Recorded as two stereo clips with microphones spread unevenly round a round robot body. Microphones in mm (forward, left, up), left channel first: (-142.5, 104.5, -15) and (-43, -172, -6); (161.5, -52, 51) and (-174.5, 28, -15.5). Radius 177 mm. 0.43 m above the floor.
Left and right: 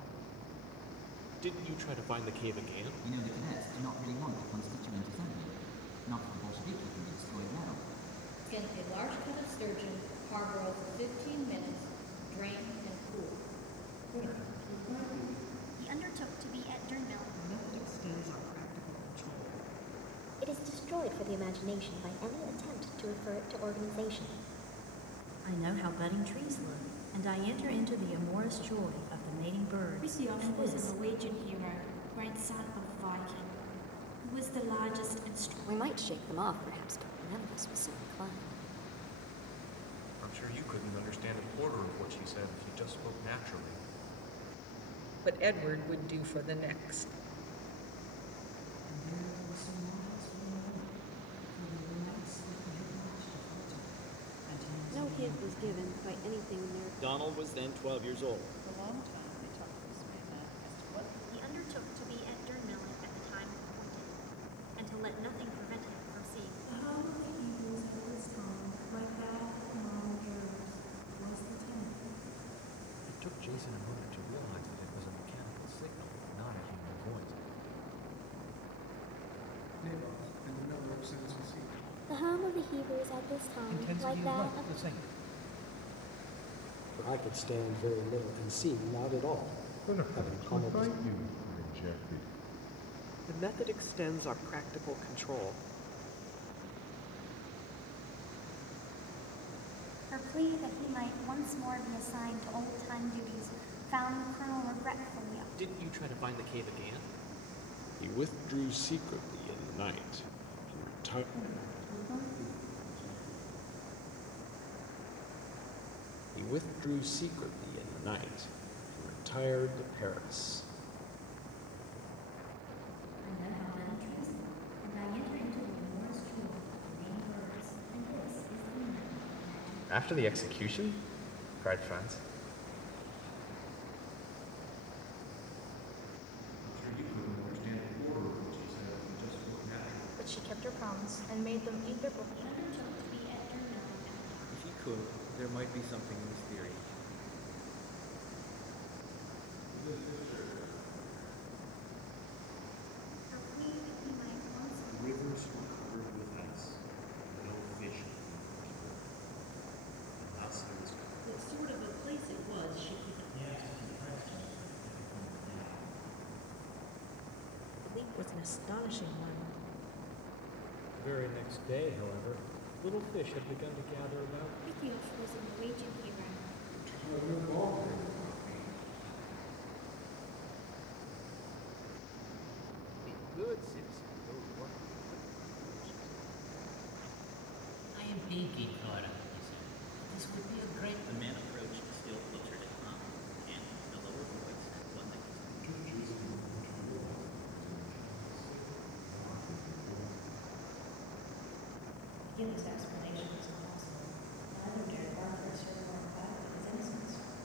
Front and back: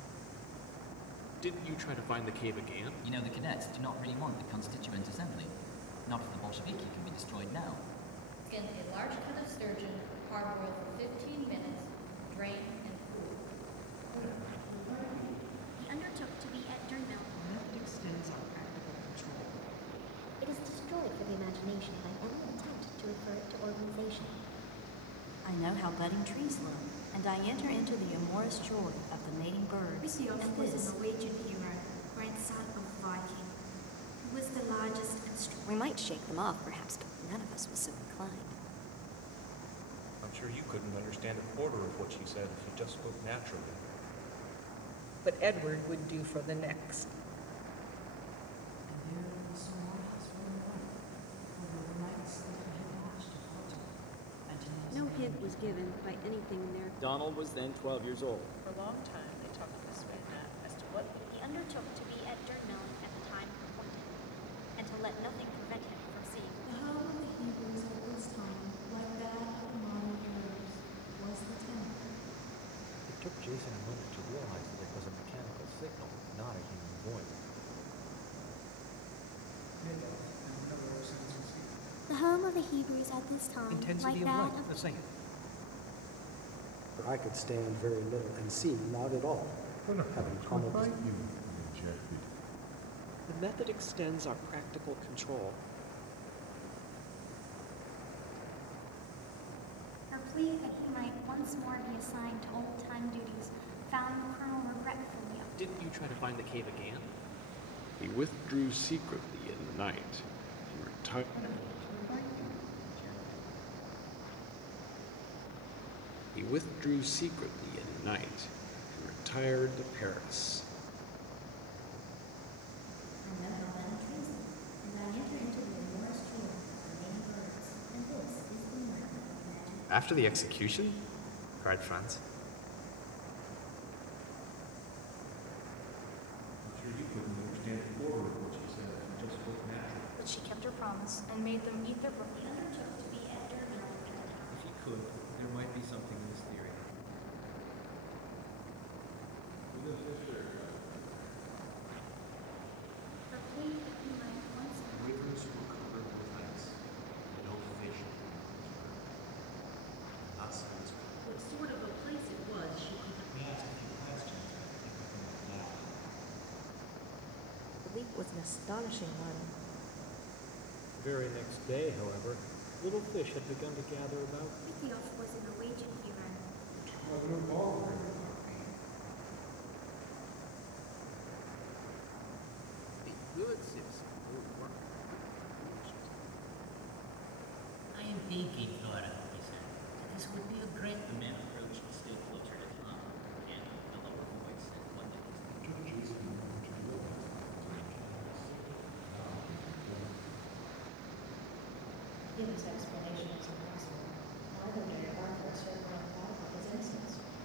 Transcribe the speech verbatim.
Didn't you try to find the cave again? You know, the cadets do not really want the Constituent Assembly. Not if the Bolsheviki can be destroyed now. Skin a large cut of sturgeon, parboiled for fifteen minutes, drain and cool. Undertook to be at Durnville. That extends our practical control. It is destroyed for the imagination by any attempt to refer it to organization. I know how budding trees look, and I enter into the amorous joy of the mating birds. Rysiov was a Norwegian hero, grandson of a Viking. He was the largest and strongest. We might shake them off, perhaps, but none of us was so inclined. I'm sure you couldn't understand a quarter of what she said if you just spoke naturally. But Edward would do for the next. And there was someone else we know, who were the nights that we had watched a photo. No hint was given by anything in there. Donald was then twelve years old. For a long time, they talked to this man as to what he undertook to be at Durnville at the time appointed, and to let nothing prevent him from seeing. The howl of the Hebrews at this time, like that of the modern Druids, was the temple. It took Jason a moment to realize that it was a mechanical signal, not a human voice. and another census. The home of the Hebrews at this time, like that of the same. I could stand very little and see not at all. Having tunneled you rejected. The method extends our practical control. Her plea that he might once more be assigned to old-time duties found the colonel regretfully up. Didn't you try to find the cave again? He withdrew secretly in the night and retired. He withdrew secretly in the night and retired to Paris. After the execution? Cried Franz. But she kept her promise and made them eat their book. If you could, there might be something in this theory. Rivers were covered with ice, but no fish occurred. Thus there was what sort of a place it was, she could he asked a few questions, but yeah. The leak was an astonishing one. The very next day, however, little fish had begun to gather about. Rysiov was a Norwegian hero. Oh, you're bothering about me. A good citizen will work. I am thinking, Clara, he said. This would be a great. The man approached the steel filter at Tom, and in a lower voice, one that was. Give us explanations.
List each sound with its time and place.
1.4 s a man speaking: 45° right, 1.3 m
3.0 s a man speaking: 15° left, 3 m
8.5 s a woman speaking: straight behind, 7 m
14.1 s a man speaking: 175° left, 8.5 m
15.8 s a woman speaking: 130° right, 3 m
17.4 s a man speaking: 60° left, 4.5 m
20.4 s a woman speaking: 160° right, 1.7 m
25.4 s a woman speaking: 30° right, 1.6 m
30.0 s a woman speaking: 140° right, 4.5 m
35.6 s a woman speaking: 130° right, 1.0 m
40.2 s a man speaking: 105° left, 1.9 m
45.2 s a woman speaking: 115° right, 1.6 m
48.9 s a woman speaking: 165° left, 3.5 m
54.9 s a woman speaking: 50° right, 0.7 m
57.0 s a man speaking: 105° right, 0.7 m
58.6 s a woman speaking: straight ahead, 1.9 m
61.3 s a woman speaking: 40° right, 1.7 m
66.7 s a woman speaking: 65° left, 5.5 m
73.1 s a man speaking: 90° left, 1.6 m
79.8 s a man speaking: 160° left, 7 m
82.1 s a woman speaking: 10° right, 0.8 m
83.7 s a man speaking: 5° right, 1.3 m
87.0 s a man speaking: 135° left, 1.5 m
89.9 s a man speaking: 145° left, 1.5 m
93.3 s a man speaking: 175° right, 1.0 m
100.1 s a woman speaking: 150° right, 3.5 m
105.5 s a man speaking: 75° right, 1.5 m
108.0 s a man speaking: 95° left, 0.7 m
111.3 s a man speaking: 30° left, 3 m
116.3 s a man speaking: 45° left, 0.9 m
123.2 s a woman speaking: 65° left, 8 m
129.9 s a man speaking: 25° left, 1.0 m
136.6 s a man speaking: 95° left, 5.5 m
140.2 s a woman speaking: 20° left, 1.7 m
142.3 s a woman speaking: 115° left, 9 m
144.5 s a man speaking: 155° right, 5 m
149.7 s a man speaking: 65° left, 5 m
153.3 s a woman speaking: 110° left, 5.5 m
154.9 s a man speaking: 170° left, 5 m
161.2 s a woman speaking: 135° right, 4.5 m
163.3 s a man speaking: 35° left, 4.5 m
167.8 s a woman speaking: 80° left, 1.0 m
171.0 s a man speaking: 60° left, 1.2 m
174.7 s a woman speaking: 135° right, 4 m
176.7 s a man speaking: 160° left, 8.5 m
183.0 s a man speaking: 20° left, 1.1 m
187.9 s a man speaking: 120° left, 2.5 m
191.1 s a man speaking: 155° right, 7 m
195.5 s a man speaking: 120° left, 8.5 m
202.3 s a woman speaking: 85° left, 10 m